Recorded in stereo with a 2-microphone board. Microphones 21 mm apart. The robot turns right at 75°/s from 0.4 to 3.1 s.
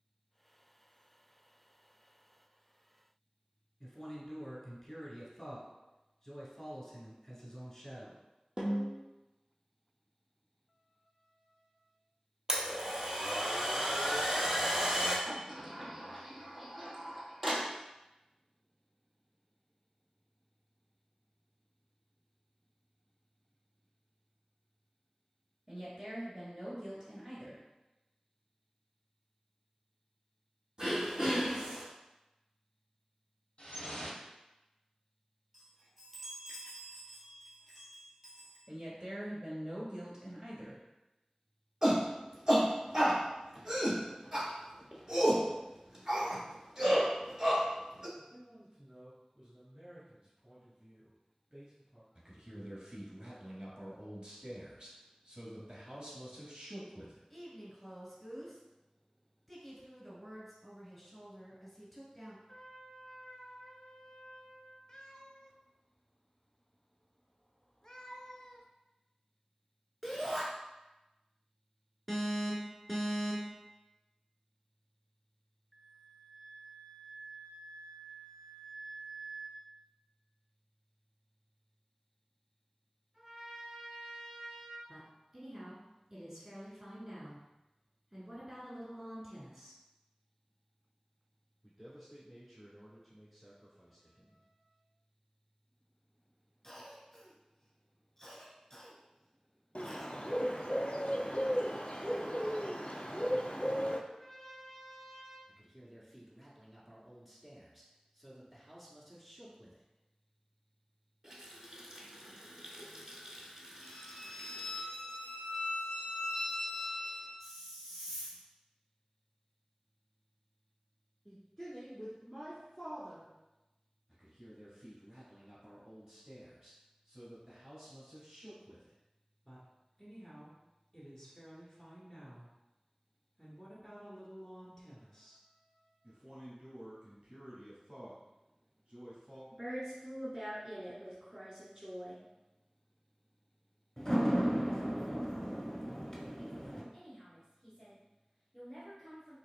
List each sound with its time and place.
3.8 s a man speaking: 25° left (ahead or behind), 1.1 m
8.6 s a snare drum: 35° right (ahead or behind), 1.3 m
12.5 s a blender: 30° right (ahead or behind), 0.9 m
15.3 s a sliding door: 10° right (ahead or behind), 1.0 m
25.7 s a woman speaking: 35° right (ahead or behind), 1.3 m
30.8 s throat clearing: 35° right (ahead or behind), 2.0 m
33.6 s dripping: 40° left (ahead or behind), 1.2 m
35.5 s a chime: 10° right (ahead or behind), 1.4 m
38.7 s a woman speaking: 35° right (ahead or behind), 1.5 m
41.8 s a shout: 25° right (ahead or behind), 1.3 m
48.2 s a man speaking: 35° right (ahead or behind), 1.7 m
52.1 s a man speaking: 40° right (ahead or behind), 1.4 m
57.3 s a woman speaking: 5° right (ahead or behind), 1.6 m
62.5 s a trumpet: 20° left (ahead or behind), 1.0 m
64.9 s a cat meowing: 30° left (ahead or behind), 0.6 m
70.0 s a shout: centre (ahead or behind), 1.1 m
72.1 s an alarm: centre (ahead or behind), 1.0 m
75.7 s a flute: 50° right (ahead or behind), 0.6 m
83.1 s a trumpet: 20° right (ahead or behind), 1.4 m
84.9 s a woman speaking: 20° right (ahead or behind), 1.3 m
91.6 s a man speaking: centre (ahead or behind), 1.2 m
96.6 s a cough: 15° left (ahead or behind), 1.4 m
99.8 s a bird: 70° left (ahead or behind), 0.6 m
104.1 s a trumpet: 10° left (ahead or behind), 1.4 m
105.5 s a man speaking: centre (ahead or behind), 1.2 m
111.2 s a running tap: 20° right (ahead or behind), 0.8 m
113.8 s a violin: 45° left (ahead or behind), 0.7 m
117.4 s a hiss: centre (ahead or behind), 2.0 m
121.2 s a woman speaking: centre (ahead or behind), 1.2 m
124.1 s a man speaking: 20° right (ahead or behind), 1.6 m
129.4 s a woman speaking: 10° left (ahead or behind), 1.3 m
136.0 s a man speaking: 50° right (ahead or behind), 1.9 m
139.5 s a woman speaking: 25° right (ahead or behind), 1.4 m
144.0 s a door slam: 25° left (ahead or behind), 1.0 m
146.9 s a woman speaking: 15° left (ahead or behind), 1.6 m